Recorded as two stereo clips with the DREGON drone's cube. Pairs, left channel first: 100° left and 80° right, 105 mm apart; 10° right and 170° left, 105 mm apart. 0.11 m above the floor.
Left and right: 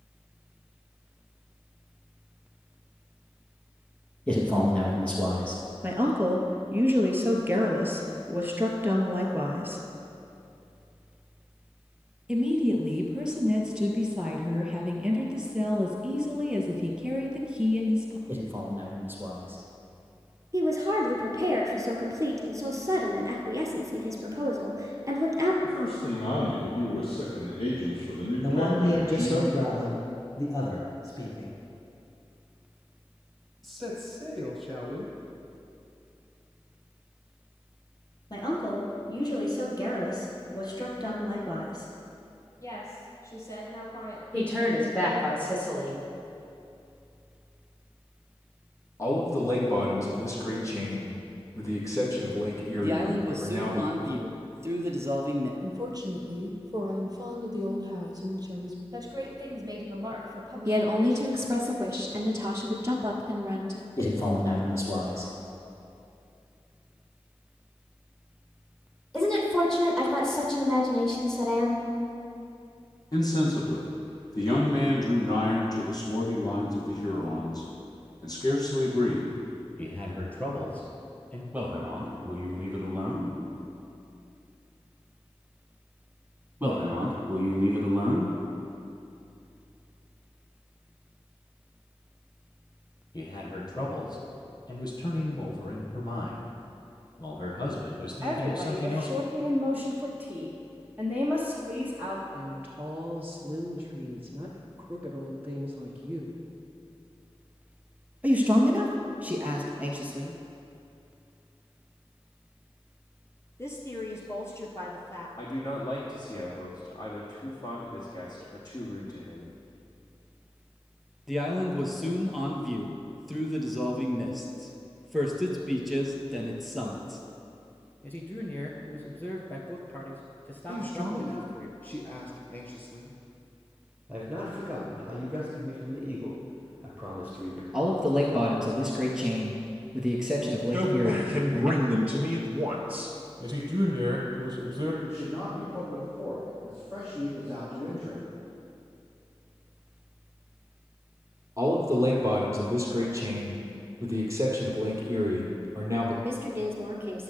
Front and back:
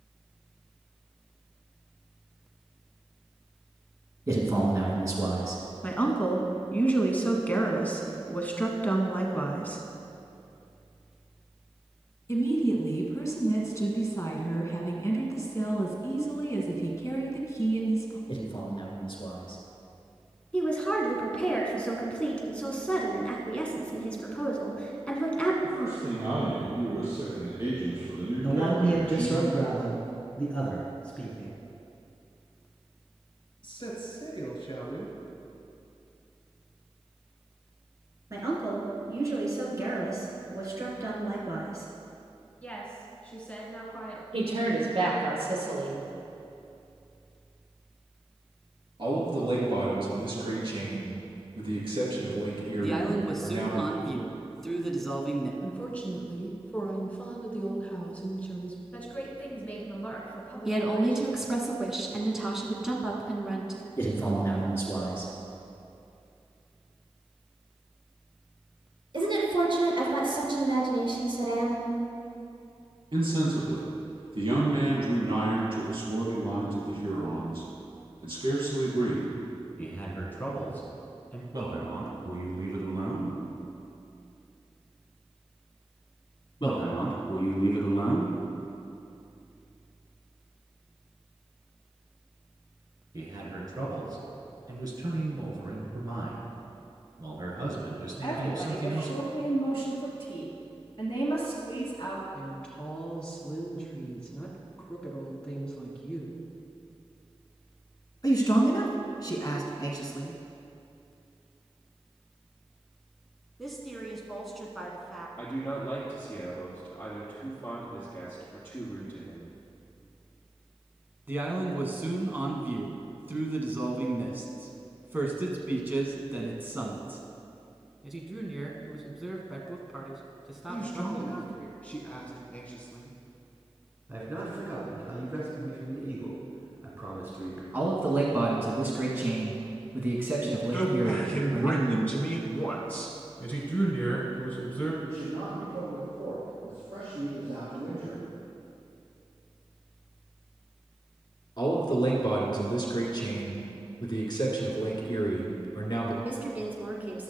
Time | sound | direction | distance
4.3 | a man speaking | 170° left | 1.5 m
5.8 | a woman speaking | 60° right | 1.1 m
12.3 | a woman speaking | 5° right | 1.4 m
18.3 | a man speaking | 15° right | 1.9 m
20.5 | a woman speaking | 80° right | 1.5 m
25.6 | a man speaking | 120° left | 2 m
28.4 | a man speaking | 60° left | 1.9 m
33.6 | a man speaking | 10° left | 2 m
38.3 | a woman speaking | 125° left | 2.5 m
42.6 | a woman speaking | 60° left | 1.9 m
44.3 | a woman speaking | 175° left | 3 m
49.0 | a man speaking | 155° left | 3 m
52.8 | a man speaking | 95° right | 1.2 m
55.6 | a woman speaking | 80° right | 1.5 m
58.9 | a woman speaking | 80° right | 1.8 m
60.6 | a woman speaking | 110° right | 1.3 m
64.0 | a man speaking | 50° left | 2.5 m
69.1 | a woman speaking | 170° right | 2.5 m
73.1 | a man speaking | 145° left | 3 m
79.8 | a man speaking | 40° left | 1.5 m
81.5 | a man speaking | 150° right | 1.9 m
86.6 | a man speaking | 15° right | 2.5 m
93.1 | a man speaking | 130° left | 2 m
98.2 | a woman speaking | 5° right | 1.7 m
102.3 | a woman speaking | 70° right | 1.4 m
108.2 | a man speaking | 15° right | 1.5 m
113.6 | a woman speaking | 80° left | 1.2 m
115.4 | a man speaking | 50° left | 2.5 m
121.3 | a man speaking | 170° right | 1.1 m
128.0 | a man speaking | 90° left | 1.0 m
130.7 | a man speaking | 50° left | 1.5 m
134.1 | a man speaking | 145° right | 2.0 m
137.7 | a man speaking | 155° right | 1.1 m
140.7 | a man speaking | 40° right | 1.2 m
143.4 | a man speaking | 70° right | 1.9 m
145.0 | a man speaking | 160° left | 3 m
151.6 | a man speaking | 30° right | 2.0 m
156.2 | a woman speaking | 130° right | 1.4 m